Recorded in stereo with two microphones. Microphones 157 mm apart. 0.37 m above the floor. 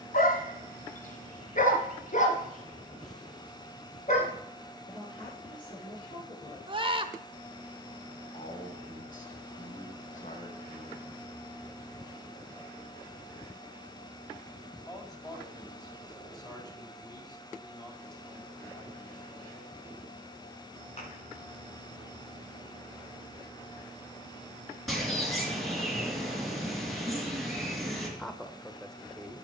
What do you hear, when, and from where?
0.1 s a dog barking: 65° left (ahead or behind), 1.2 m; by 4.3 s 50° left (ahead or behind), 3.5 m
4.8 s a woman speaking: 30° left (ahead or behind), 6 m
6.7 s a scream: 30° right (ahead or behind), 1.0 m
8.3 s a man speaking: 60° left (ahead or behind), 3.5 m
14.9 s a man speaking: 25° left (ahead or behind), 2.5 m
21.0 s a thud: 45° left (ahead or behind), 5.5 m
24.9 s a bird: centre (ahead or behind), 5 m
28.2 s a man speaking: 5° left (ahead or behind), 0.8 m